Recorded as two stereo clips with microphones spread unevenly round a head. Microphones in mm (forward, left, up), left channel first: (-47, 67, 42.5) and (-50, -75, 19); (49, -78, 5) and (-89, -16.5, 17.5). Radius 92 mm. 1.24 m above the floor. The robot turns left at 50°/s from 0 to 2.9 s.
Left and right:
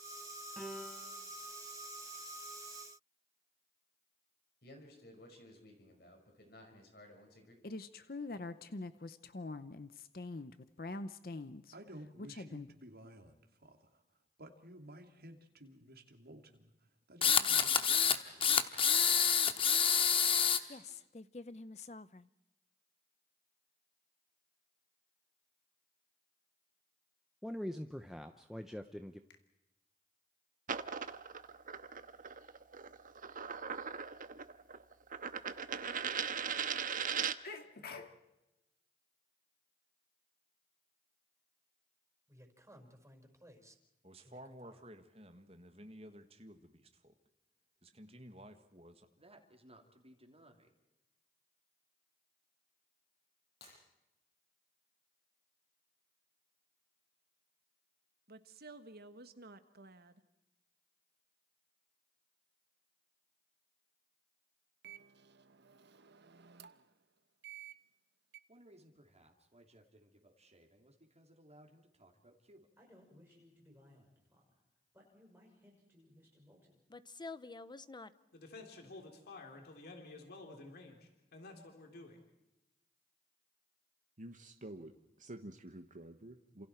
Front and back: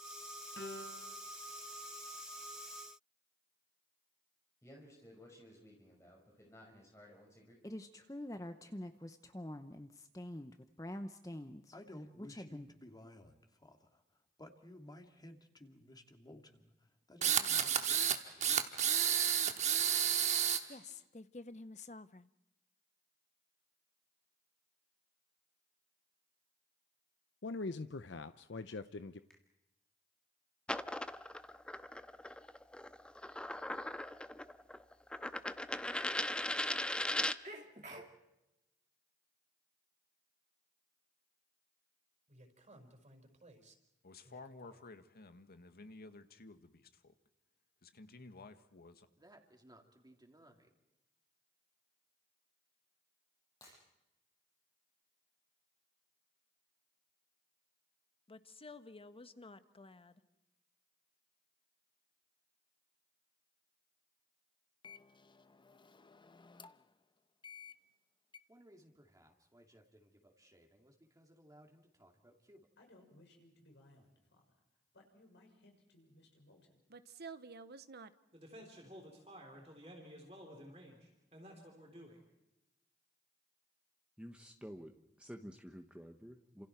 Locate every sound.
0.6 s a piano: 5° left, 3 m; by 1.1 s 25° right, 3 m
4.6 s a man speaking: 55° left, 5.5 m
7.6 s a woman speaking: 50° left, 0.7 m
11.7 s a man speaking: 90° right, 3 m
17.2 s a drill: 120° left, 1.1 m
20.7 s a woman speaking: 35° left, 0.5 m
27.4 s a man speaking: 5° right, 0.6 m
29.3 s a finger snap: 65° left, 1.8 m
30.7 s a dropped coin: 110° right, 0.8 m
37.4 s a sneeze: 100° left, 2.5 m
42.3 s a man speaking: 165° right, 5 m
44.0 s a man speaking: 40° right, 1.6 m
49.2 s a woman speaking: 140° right, 3 m
53.6 s breaking glass: 50° left, 8 m
58.3 s a woman speaking: 75° right, 1.5 m
64.8 s a microwave: 85° right, 0.8 m
68.5 s a man speaking: 135° right, 2.5 m
72.8 s a man speaking: 15° right, 6 m
76.9 s a woman speaking: 150° left, 1.1 m
78.3 s a man speaking: 95° left, 3.5 m
84.2 s a man speaking: 120° right, 1.4 m